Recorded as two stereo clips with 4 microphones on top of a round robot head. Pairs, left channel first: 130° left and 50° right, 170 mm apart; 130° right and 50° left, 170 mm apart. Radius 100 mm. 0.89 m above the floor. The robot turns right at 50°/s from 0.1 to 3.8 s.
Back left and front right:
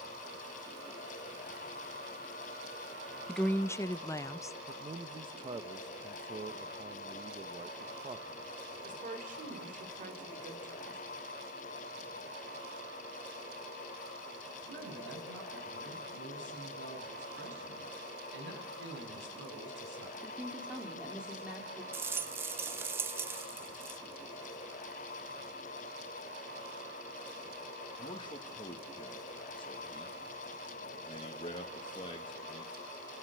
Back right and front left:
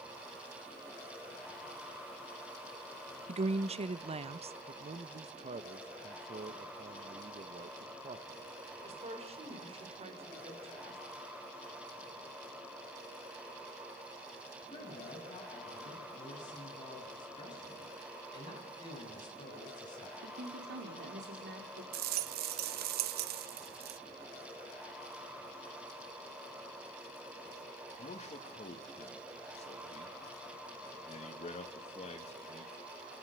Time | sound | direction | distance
3.3 | a woman speaking | 45° left | 0.6 m
4.7 | a man speaking | 5° left | 0.8 m
8.8 | a woman speaking | 5° right | 3.5 m
14.7 | a woman speaking | 65° right | 8 m
20.2 | a woman speaking | 35° left | 3 m
21.9 | a rattle | 25° left | 0.5 m
28.0 | a man speaking | 175° right | 1.7 m